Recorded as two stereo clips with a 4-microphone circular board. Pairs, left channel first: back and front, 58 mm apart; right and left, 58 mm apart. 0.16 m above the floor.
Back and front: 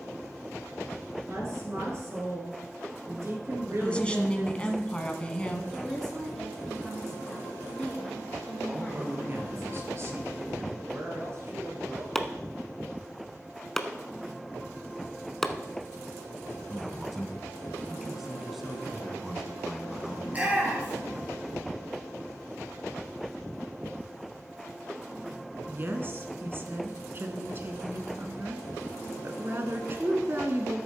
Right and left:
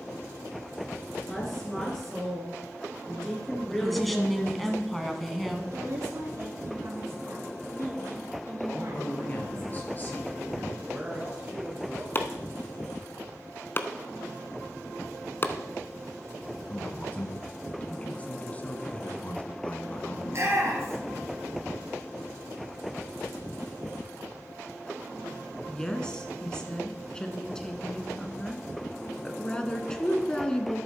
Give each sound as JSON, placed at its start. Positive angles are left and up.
{"t": 1.3, "sound": "a woman speaking", "azimuth_deg": -10, "distance_m": 2.0}
{"t": 3.7, "sound": "a woman speaking", "azimuth_deg": 180, "distance_m": 1.1}
{"t": 5.7, "sound": "a woman speaking", "azimuth_deg": 95, "distance_m": 2.0}
{"t": 8.7, "sound": "a man speaking", "azimuth_deg": -35, "distance_m": 2.5}
{"t": 10.8, "sound": "a man speaking", "azimuth_deg": 25, "distance_m": 3.0}
{"t": 12.2, "sound": "chopping", "azimuth_deg": -95, "distance_m": 0.7}
{"t": 16.7, "sound": "a man speaking", "azimuth_deg": -85, "distance_m": 1.2}
{"t": 20.2, "sound": "a shout", "azimuth_deg": 60, "distance_m": 3.0}
{"t": 25.7, "sound": "a woman speaking", "azimuth_deg": -20, "distance_m": 1.3}